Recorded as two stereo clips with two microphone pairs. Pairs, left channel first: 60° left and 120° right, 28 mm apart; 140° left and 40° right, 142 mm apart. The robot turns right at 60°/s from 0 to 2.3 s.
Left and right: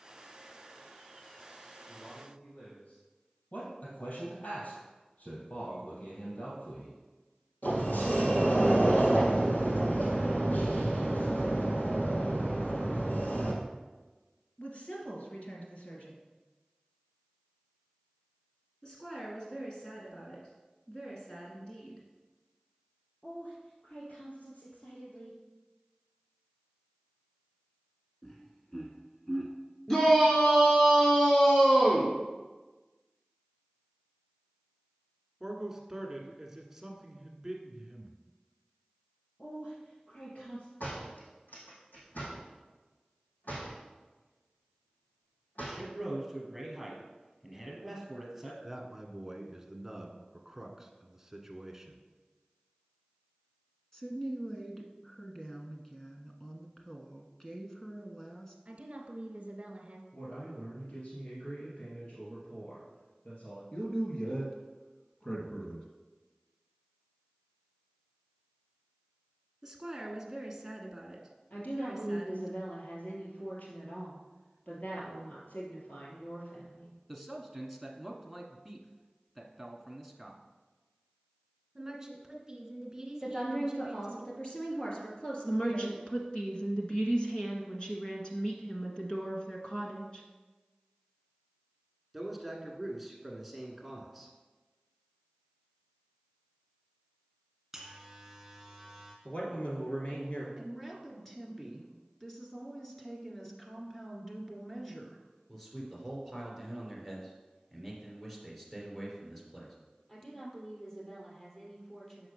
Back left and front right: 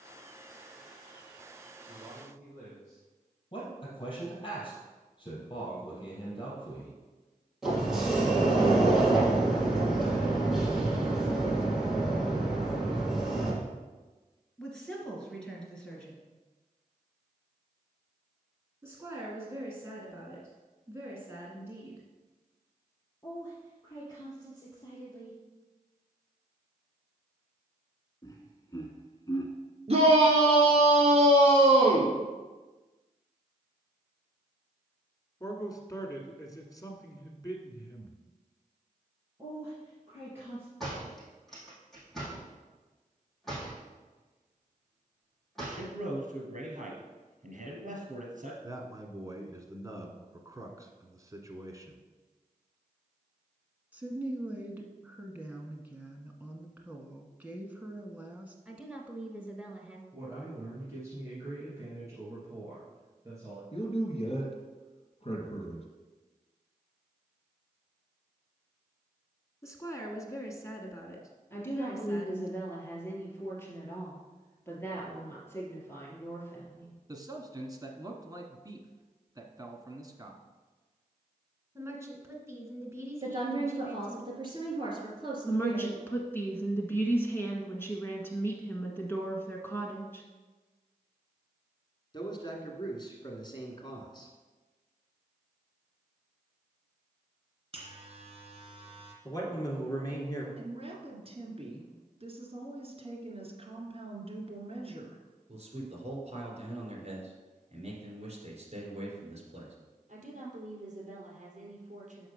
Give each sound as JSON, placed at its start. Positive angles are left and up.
{"t": 1.9, "sound": "a man speaking", "azimuth_deg": 5, "distance_m": 3.5}
{"t": 3.5, "sound": "a man speaking", "azimuth_deg": 85, "distance_m": 3.0}
{"t": 7.6, "sound": "a sliding door", "azimuth_deg": 45, "distance_m": 3.5}
{"t": 14.6, "sound": "a woman speaking", "azimuth_deg": 55, "distance_m": 2.5}
{"t": 18.8, "sound": "a woman speaking", "azimuth_deg": 15, "distance_m": 1.8}
{"t": 23.2, "sound": "a woman speaking", "azimuth_deg": 80, "distance_m": 2.5}
{"t": 28.2, "sound": "laughter", "azimuth_deg": 130, "distance_m": 1.3}
{"t": 29.9, "sound": "a shout", "azimuth_deg": -10, "distance_m": 2.0}
{"t": 35.4, "sound": "a man speaking", "azimuth_deg": 180, "distance_m": 1.4}
{"t": 39.4, "sound": "a woman speaking", "azimuth_deg": 30, "distance_m": 3.5}
{"t": 40.8, "sound": "a door slam", "azimuth_deg": 50, "distance_m": 4.0}
{"t": 45.6, "sound": "a man speaking", "azimuth_deg": -35, "distance_m": 2.5}
{"t": 48.6, "sound": "a man speaking", "azimuth_deg": -70, "distance_m": 1.1}
{"t": 53.9, "sound": "a woman speaking", "azimuth_deg": 15, "distance_m": 1.1}
{"t": 58.6, "sound": "a woman speaking", "azimuth_deg": -130, "distance_m": 1.2}
{"t": 60.1, "sound": "a man speaking", "azimuth_deg": 25, "distance_m": 2.5}
{"t": 63.7, "sound": "a man speaking", "azimuth_deg": 110, "distance_m": 2.5}
{"t": 69.6, "sound": "a woman speaking", "azimuth_deg": 175, "distance_m": 1.2}
{"t": 71.5, "sound": "a woman speaking", "azimuth_deg": 70, "distance_m": 3.0}
{"t": 77.1, "sound": "a man speaking", "azimuth_deg": -25, "distance_m": 1.1}
{"t": 81.8, "sound": "a woman speaking", "azimuth_deg": -85, "distance_m": 1.6}
{"t": 83.2, "sound": "a woman speaking", "azimuth_deg": 10, "distance_m": 2.5}
{"t": 85.5, "sound": "a woman speaking", "azimuth_deg": 75, "distance_m": 1.6}
{"t": 92.1, "sound": "a man speaking", "azimuth_deg": 155, "distance_m": 1.4}
{"t": 97.7, "sound": "a buzzer", "azimuth_deg": -50, "distance_m": 2.0}
{"t": 99.2, "sound": "a man speaking", "azimuth_deg": 80, "distance_m": 2.5}
{"t": 100.6, "sound": "a woman speaking", "azimuth_deg": -15, "distance_m": 1.9}
{"t": 105.5, "sound": "a man speaking", "azimuth_deg": -15, "distance_m": 2.5}
{"t": 110.1, "sound": "a woman speaking", "azimuth_deg": -15, "distance_m": 3.0}